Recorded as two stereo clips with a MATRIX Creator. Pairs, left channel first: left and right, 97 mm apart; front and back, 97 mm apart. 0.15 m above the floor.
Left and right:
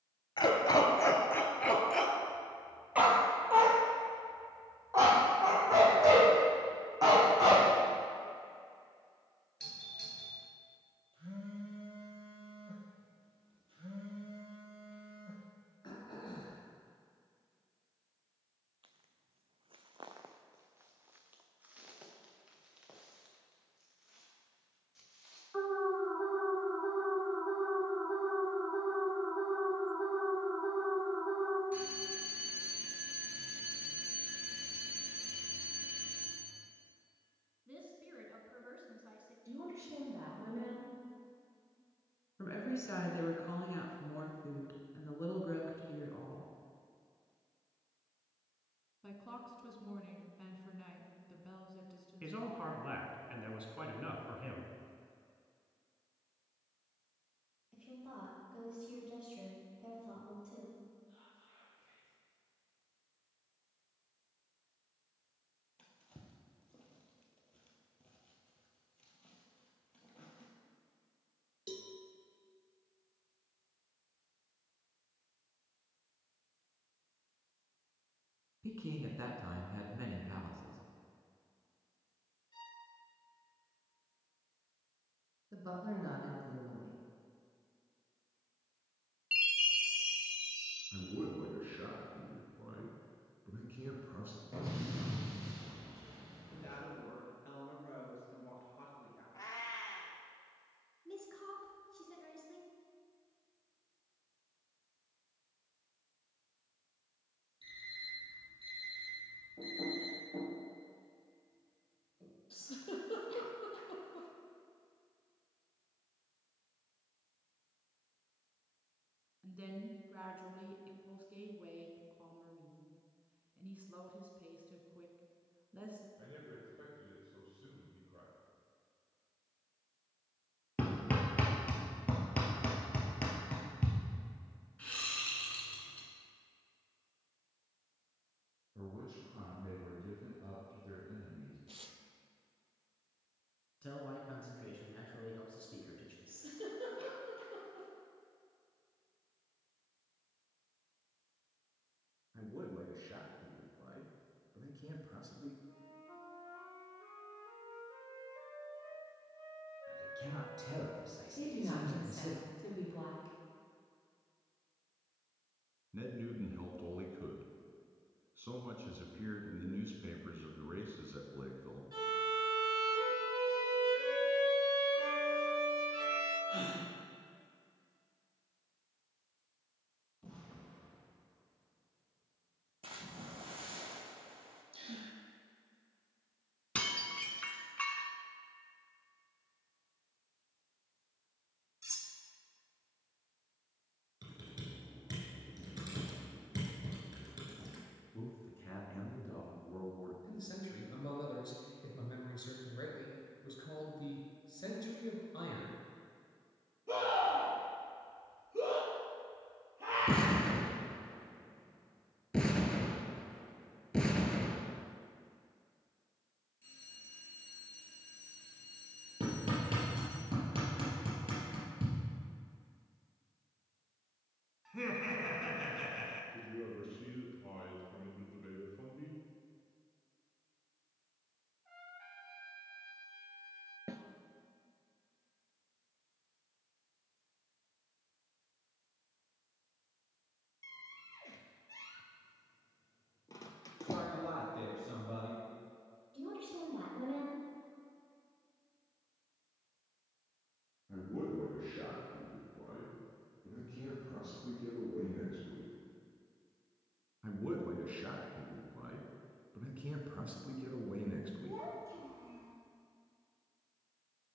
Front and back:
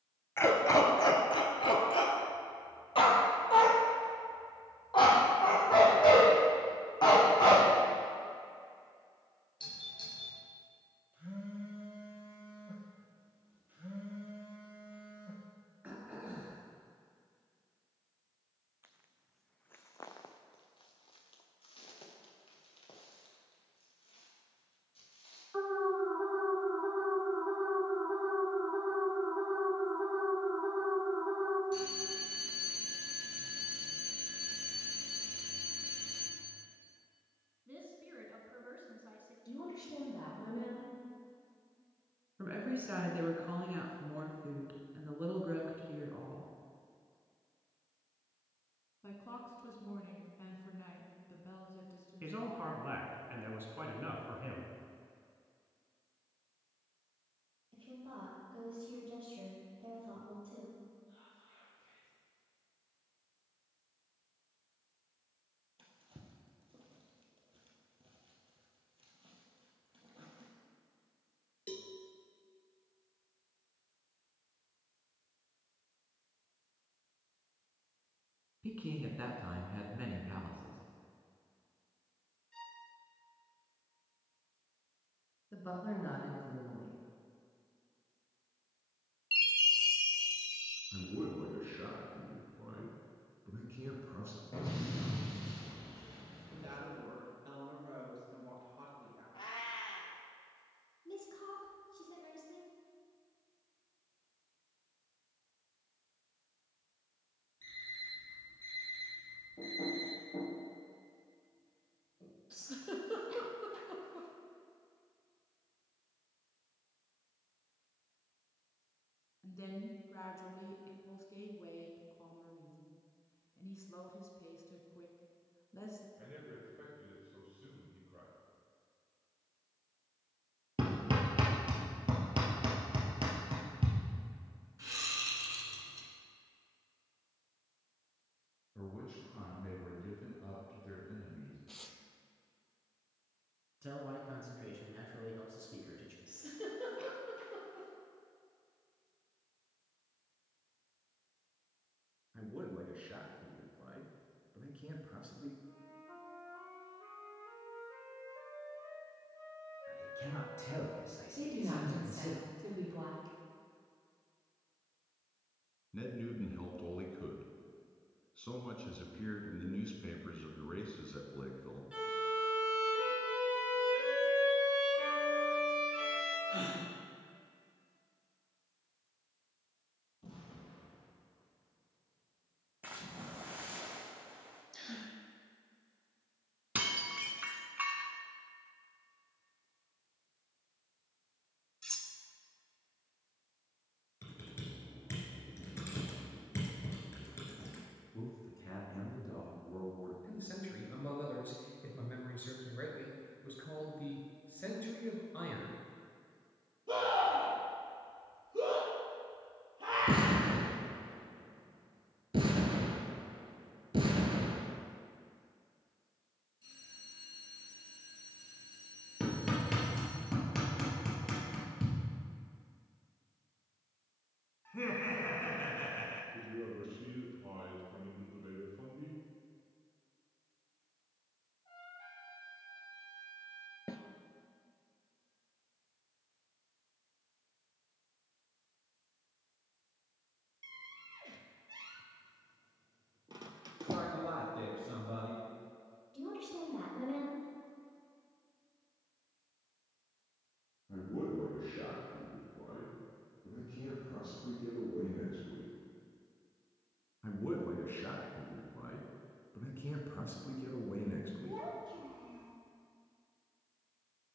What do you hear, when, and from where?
0.4 s a dog barking: 60° left, 1.0 m; by 7.6 s 40° right, 4 m
9.6 s a doorbell: 5° left, 3.5 m
11.1 s a phone buzzing: 110° right, 2.5 m
15.8 s throat clearing: 110° left, 1.9 m
18.8 s footsteps: 120° right, 0.7 m; by 25.4 s 5° right, 4 m
25.5 s an alarm: 175° left, 0.8 m
31.7 s a bell: 165° right, 1.8 m
37.7 s a woman speaking: 140° right, 1.1 m
39.5 s a woman speaking: 40° right, 2.5 m
42.4 s a woman speaking: 125° left, 1.4 m
49.0 s a woman speaking: straight ahead, 1.4 m
52.2 s a man speaking: 155° right, 1.4 m
57.7 s a woman speaking: 170° right, 3.5 m
61.1 s whispering: 20° right, 3.5 m
65.8 s a drawer: 165° left, 1.8 m
71.7 s a cowbell: 70° right, 0.9 m
78.6 s a man speaking: 120° right, 1.2 m
82.5 s a violin: 80° left, 1.2 m
85.5 s a woman speaking: 60° right, 1.9 m
89.3 s a chime: 10° right, 2.5 m
90.9 s a man speaking: 140° right, 2 m
94.5 s an explosion: 40° right, 3.5 m
96.5 s a woman speaking: 145° left, 2.5 m
99.3 s a cat meowing: 30° left, 2.0 m
101.0 s a woman speaking: 10° left, 2 m
107.6 s an alarm clock: 70° right, 3 m
109.6 s knocking: 20° right, 3 m
112.5 s a giggle: 100° left, 1.5 m
119.4 s a woman speaking: 30° right, 1.3 m
126.2 s a man speaking: 105° right, 3 m
130.8 s hammering: 160° left, 1.7 m
134.8 s a whoosh: 155° left, 1.9 m
138.8 s a man speaking: 75° right, 2.0 m
141.7 s tearing paper: 85° right, 0.7 m
143.8 s a man speaking: 150° left, 1.9 m
146.3 s a giggle: 100° right, 2 m
152.3 s a man speaking: 110° right, 1.6 m
155.6 s a flute: 125° right, 2.5 m
159.9 s a man speaking: 55° right, 2 m
161.4 s a woman speaking: 140° left, 3.5 m
165.9 s a man speaking: 65° right, 1.1 m
171.9 s a violin: 105° right, 2 m
176.5 s a gasp: 135° left, 2.5 m
180.2 s an explosion: 15° left, 2 m
182.8 s a splash: 110° right, 1.5 m
184.7 s a gasp: 85° right, 0.9 m
186.8 s dishes clattering: 140° left, 0.8 m
191.8 s cutlery clinking: 75° right, 0.7 m
194.2 s typing on a keyboard: 55° right, 2 m
198.1 s a man speaking: 30° left, 2 m
200.2 s a man speaking: 65° left, 2 m
206.9 s a scream: 150° right, 3.5 m
210.1 s an explosion: 170° left, 0.9 m
216.6 s a bell: 150° left, 2.5 m
219.2 s hammering: 85° right, 2.5 m
224.7 s laughter: 5° right, 1.3 m
226.3 s a man speaking: 165° left, 2.5 m
231.7 s a trumpet: 5° left, 2 m
233.9 s a snare drum: 45° right, 0.6 m
240.6 s a squeak: 140° left, 0.7 m
243.8 s a man speaking: 175° right, 3.5 m
246.1 s a woman speaking: 90° right, 3 m
250.9 s a man speaking: 5° left, 3 m
257.2 s a man speaking: 35° right, 1.4 m
261.4 s a child speaking: 145° right, 2.5 m